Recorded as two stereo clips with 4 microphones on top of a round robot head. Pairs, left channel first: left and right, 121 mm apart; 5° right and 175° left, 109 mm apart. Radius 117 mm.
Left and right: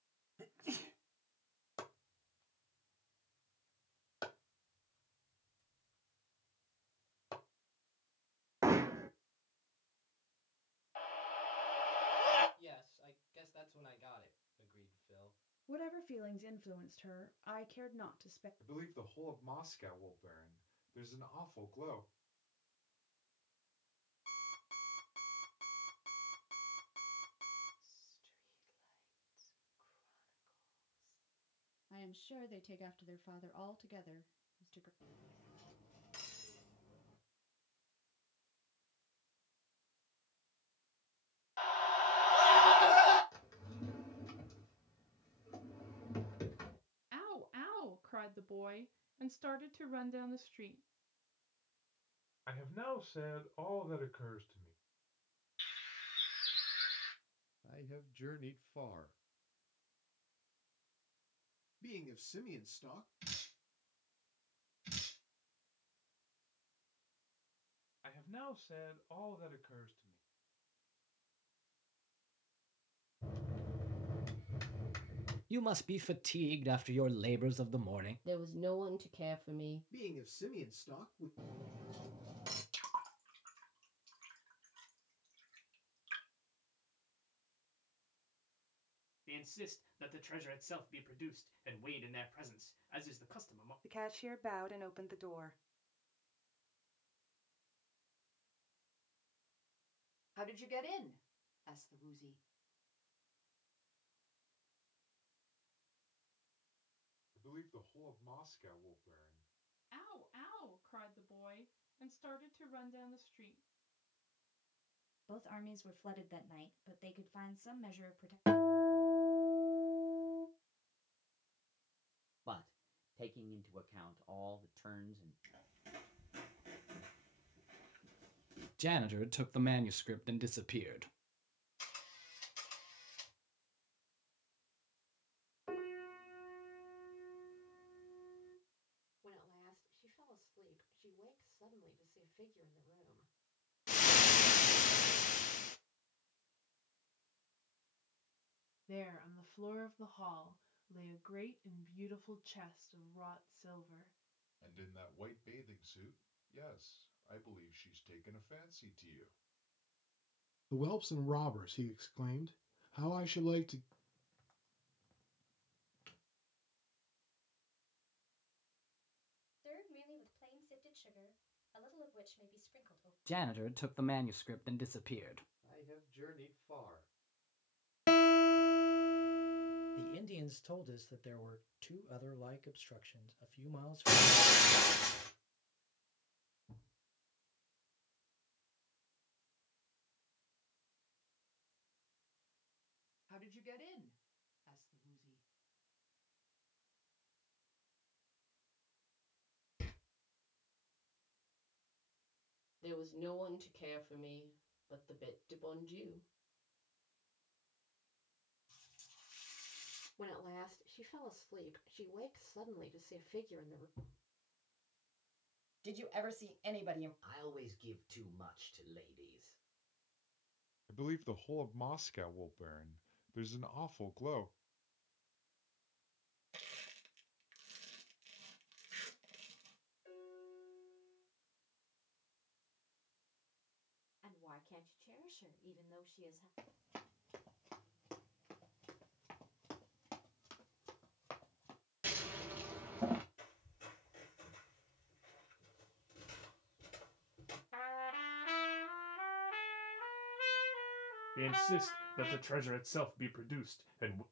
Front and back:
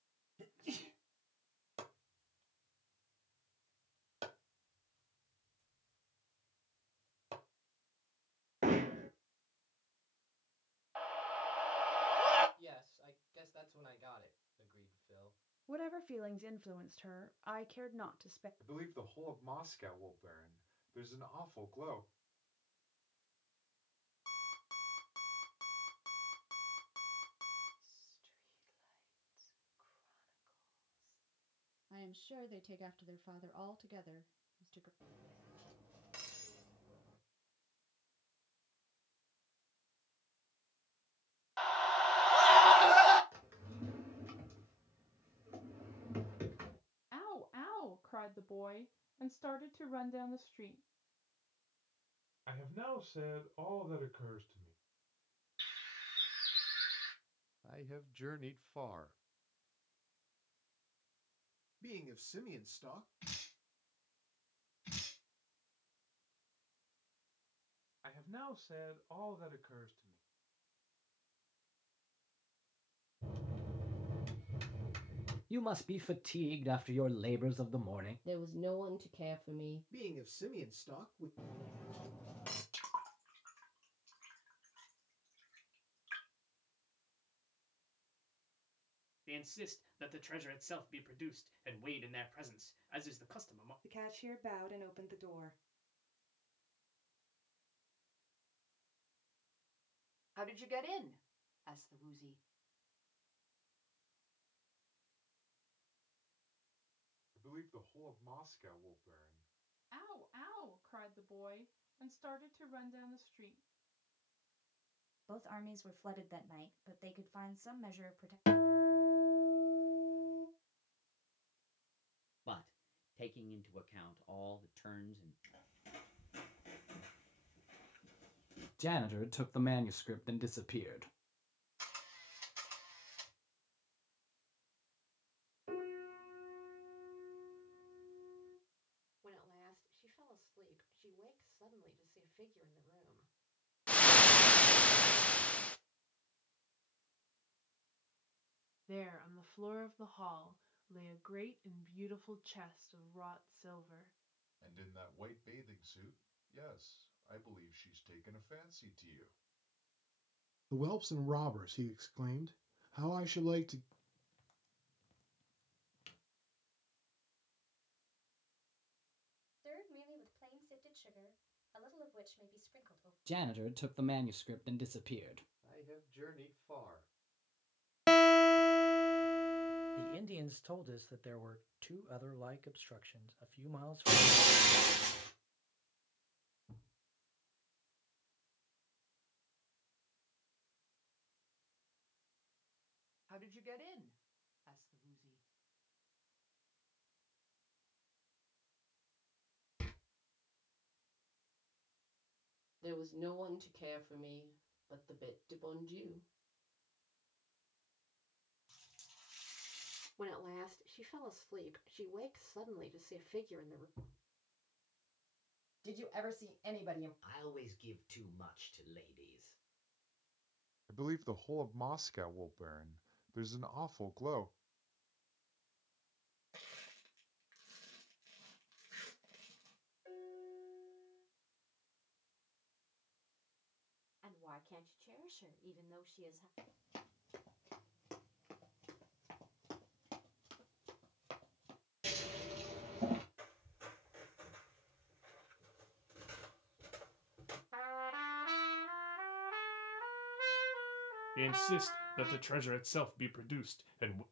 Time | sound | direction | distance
0.4 | a sneeze | 160° right | 1.3 m
1.8 | chopping | 145° left | 2 m
8.6 | hammering | 150° right | 0.5 m
10.9 | a scream | 95° left | 1.9 m
12.6 | a man speaking | 125° left | 3.5 m
15.7 | a woman speaking | 95° left | 1.1 m
18.6 | a man speaking | 100° left | 3.5 m
24.3 | an alarm clock | 35° left | 1.5 m
27.8 | whispering | 95° left | 4.5 m
31.9 | a woman speaking | 130° left | 1.5 m
35.0 | cutlery clinking | 100° left | 2.5 m
41.6 | a scream | 80° left | 2.5 m
43.3 | a drawer | 125° left | 1.0 m
47.1 | a woman speaking | 80° right | 0.7 m
52.5 | a man speaking | 155° left | 1.8 m
55.6 | a bird | 115° left | 4.5 m
57.6 | a man speaking | 90° left | 0.5 m
61.8 | a man speaking | 105° left | 2.5 m
63.2 | dripping | 85° right | 1.8 m
68.0 | a man speaking | 115° left | 2.5 m
73.2 | a bell | 150° left | 2.5 m
75.5 | a man speaking | 105° right | 0.6 m
78.2 | a woman speaking | 125° right | 0.5 m
79.9 | a man speaking | 105° left | 3.5 m
81.4 | cutlery clinking | 80° right | 0.8 m
82.7 | a splash | 110° right | 1.4 m
89.3 | a man speaking | 90° left | 4.5 m
93.8 | a woman speaking | 170° right | 1.3 m
100.4 | a woman speaking | 95° left | 4 m
107.3 | a man speaking | 105° left | 4.5 m
109.9 | a woman speaking | 110° left | 3 m
115.3 | a woman speaking | 105° left | 2.0 m
118.5 | a guitar | 15° right | 0.9 m
122.5 | a man speaking | 20° right | 0.8 m
125.4 | a squeak | 45° right | 1.7 m
128.8 | a man speaking | 80° right | 0.6 m
131.8 | a camera shutter | 105° left | 4.5 m
135.7 | a piano | straight behind | 1.7 m
139.2 | a woman speaking | 95° left | 5 m
143.9 | frying | 70° left | 0.5 m
148.9 | a woman speaking | 95° left | 2 m
154.6 | a man speaking | 125° left | 4 m
160.7 | a man speaking | 130° left | 0.6 m
163.9 | a crack | 10° left | 1.1 m
169.6 | a woman speaking | 120° left | 5 m
173.3 | a man speaking | 160° left | 0.5 m
175.6 | a man speaking | 90° left | 3 m
178.1 | a guitar | 80° left | 0.6 m
180.0 | a man speaking | 100° left | 1.2 m
184.1 | breaking glass | 150° left | 1.7 m
186.7 | a thud | 90° left | 4.5 m
193.3 | a woman speaking | 100° left | 2.5 m
199.8 | a door slam | 70° left | 1.1 m
202.8 | a woman speaking | 125° left | 3.5 m
208.7 | a running tap | 85° left | 2.5 m
210.2 | a woman speaking | 90° left | 5 m
214.0 | a thud | 120° left | 5 m
215.8 | a woman speaking | 120° right | 1.9 m
217.2 | a man speaking | 25° right | 1.8 m
220.9 | a man speaking | 115° left | 0.5 m
226.5 | crushing | 120° right | 1.1 m
230.1 | a piano | 110° left | 4 m
234.2 | a woman speaking | 95° left | 4 m
236.6 | running footsteps | 20° right | 1.9 m
242.0 | scissors | 155° right | 0.9 m
243.4 | a squeak | 100° left | 4.5 m
247.7 | a trumpet | 120° left | 1.3 m
251.4 | a man speaking | 25° left | 1.0 m